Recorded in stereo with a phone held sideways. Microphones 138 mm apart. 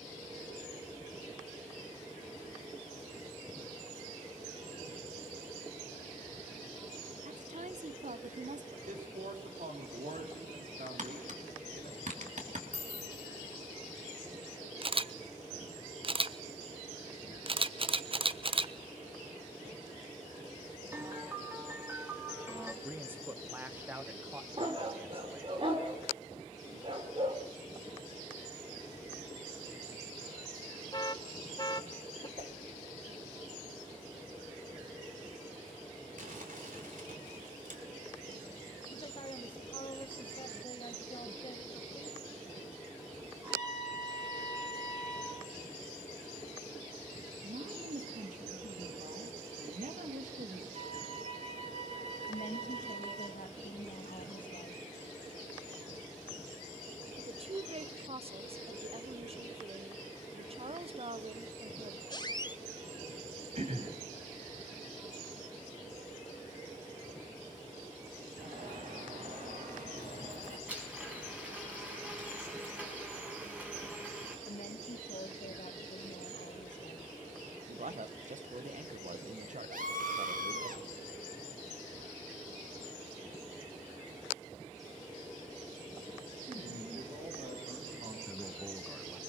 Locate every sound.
7.2 s a woman speaking: 65° right (ahead or behind), 0.7 m
8.7 s a man speaking: 85° right, 3.5 m
11.0 s tapping: 65° right (ahead or behind), 2.5 m
12.7 s a chime: 80° right, 3.5 m
14.8 s a camera shutter: 40° right (ahead or behind), 0.6 m
20.9 s a piano: 15° right (ahead or behind), 2 m
22.8 s a man speaking: 15° right (ahead or behind), 0.8 m
24.6 s a dog barking: 45° right (ahead or behind), 2 m
30.9 s an alarm: 30° left (ahead or behind), 0.8 m
32.4 s a whoosh: 65° right (ahead or behind), 1.5 m
36.2 s crumpling: 75° right (ahead or behind), 3 m
38.9 s a man speaking: 40° left (ahead or behind), 1.1 m
43.4 s a trumpet: 30° right (ahead or behind), 8.5 m
47.4 s a woman speaking: 75° right (ahead or behind), 2.5 m
50.7 s a flute: 50° right (ahead or behind), 1.4 m
52.3 s a woman speaking: 80° left, 2.5 m
57.2 s a woman speaking: 45° right (ahead or behind), 0.8 m
62.1 s a squeak: 30° left (ahead or behind), 0.5 m
63.5 s throat clearing: 55° right (ahead or behind), 3.5 m
68.4 s an alarm: 80° right, 10 m
70.7 s a blender: 10° right (ahead or behind), 5.5 m
74.5 s a woman speaking: 70° left (ahead or behind), 0.6 m
77.7 s a man speaking: 65° right (ahead or behind), 0.7 m
79.7 s a scream: 80° right, 1.9 m
86.4 s a man speaking: 65° right (ahead or behind), 4 m
88.3 s a man speaking: 5° right (ahead or behind), 0.8 m